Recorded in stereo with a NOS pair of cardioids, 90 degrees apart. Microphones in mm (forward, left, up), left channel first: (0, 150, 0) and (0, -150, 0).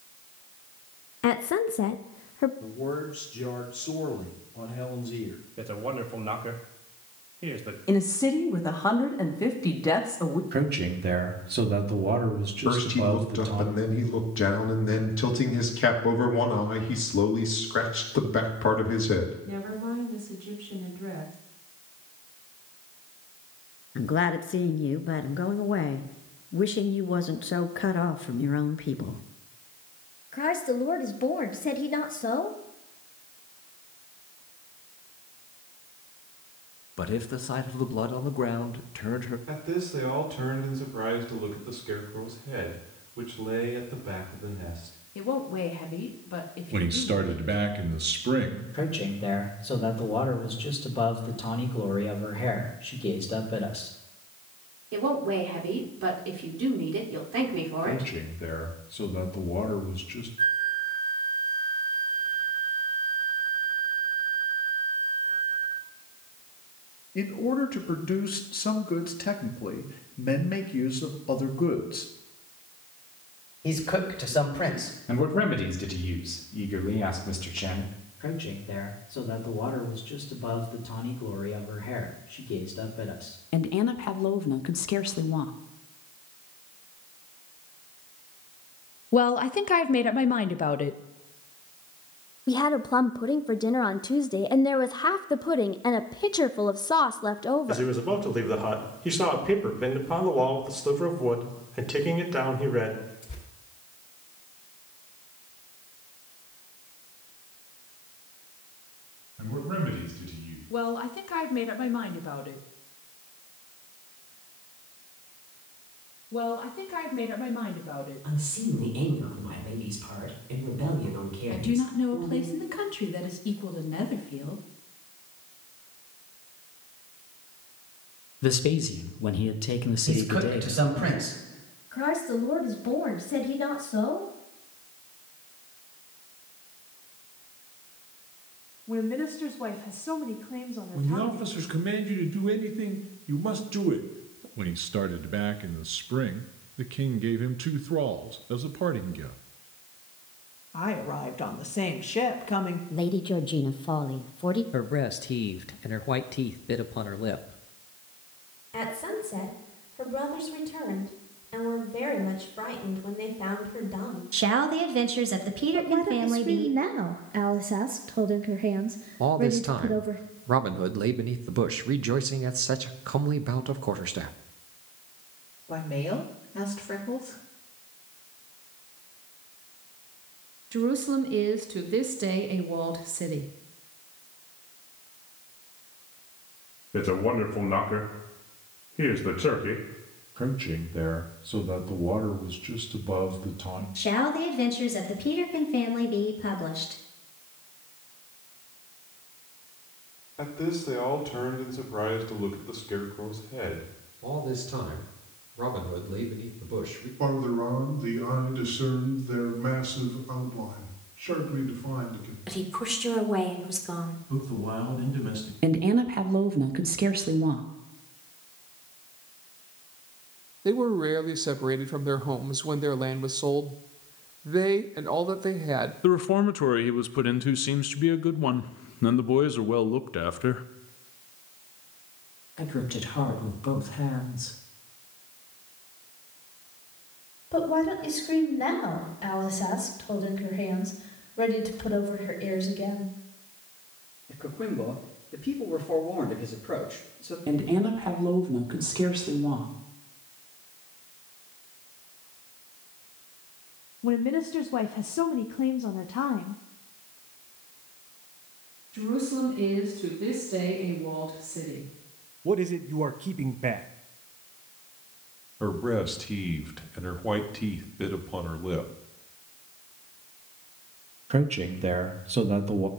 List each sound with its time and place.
1.2 s a woman speaking: 55° left, 0.5 m
2.6 s a man speaking: 40° left, 2.5 m
5.6 s a man speaking: 20° right, 1.6 m
7.9 s a woman speaking: 10° left, 1.8 m
10.5 s a man speaking: 35° right, 1.8 m
12.7 s a man speaking: 45° left, 2 m
19.4 s a woman speaking: 55° right, 4 m
23.9 s a woman speaking: 40° left, 0.9 m
30.3 s a woman speaking: 30° left, 1.2 m
37.0 s a man speaking: 45° left, 0.9 m
39.5 s a man speaking: 60° right, 4 m
45.1 s a woman speaking: 60° left, 1.4 m
46.7 s a man speaking: 35° right, 1.6 m
48.7 s a man speaking: 20° left, 3 m
54.9 s a woman speaking: 70° right, 3.5 m
57.8 s a man speaking: 35° left, 2 m
60.4 s a flute: 25° right, 0.6 m
67.2 s a man speaking: 30° left, 1.6 m
73.6 s a man speaking: 15° left, 3.5 m
75.1 s a man speaking: 30° left, 2 m
78.2 s a man speaking: 65° left, 2 m
83.5 s a woman speaking: 65° left, 0.9 m
89.1 s a woman speaking: 25° left, 0.5 m
92.5 s a woman speaking: 15° left, 0.5 m
97.7 s a man speaking: straight ahead, 2.5 m
103.2 s tearing paper: 25° left, 3.5 m
109.4 s a man speaking: 70° right, 5 m
110.7 s a woman speaking: 55° left, 1.3 m
116.3 s a woman speaking: 35° left, 1.5 m
118.2 s a woman speaking: 70° right, 4.5 m
121.5 s a woman speaking: 50° left, 2 m
128.4 s a man speaking: 70° left, 1.0 m
130.1 s a man speaking: 60° right, 4 m
131.9 s a woman speaking: 60° left, 2.5 m
138.9 s a woman speaking: 5° left, 2.5 m
140.9 s a man speaking: 45° right, 1.5 m
144.6 s a man speaking: 50° right, 0.6 m
150.7 s a woman speaking: 25° left, 1.4 m
152.9 s a woman speaking: 15° left, 0.8 m
154.7 s a man speaking: 40° left, 0.7 m
158.7 s a woman speaking: 20° left, 3.5 m
164.3 s a woman speaking: 50° right, 1.3 m
165.7 s a woman speaking: 30° right, 0.7 m
169.2 s a man speaking: 50° right, 0.8 m
175.7 s a woman speaking: 20° left, 2.5 m
180.7 s a woman speaking: 40° right, 1.0 m
186.9 s a man speaking: 25° left, 1.5 m
190.4 s a man speaking: 15° right, 1.3 m
193.9 s a woman speaking: 30° left, 2.5 m
200.4 s a man speaking: 15° left, 3.5 m
204.2 s a man speaking: 55° right, 4 m
207.2 s a man speaking: 65° right, 4 m
212.5 s a woman speaking: straight ahead, 2.5 m
214.3 s a man speaking: 60° right, 4.5 m
215.6 s a woman speaking: 30° right, 1.1 m
220.7 s a man speaking: 15° right, 0.6 m
226.0 s a man speaking: 60° left, 0.6 m
232.6 s a woman speaking: 45° left, 2 m
237.5 s a woman speaking: 25° left, 3.5 m
244.3 s a man speaking: 25° left, 2.5 m
247.5 s a woman speaking: 15° right, 2 m
254.0 s a woman speaking: 70° left, 0.6 m
258.9 s a woman speaking: 65° right, 2.5 m
262.4 s a man speaking: 25° right, 0.7 m
265.6 s a man speaking: straight ahead, 1.4 m
271.3 s a man speaking: 25° right, 1.0 m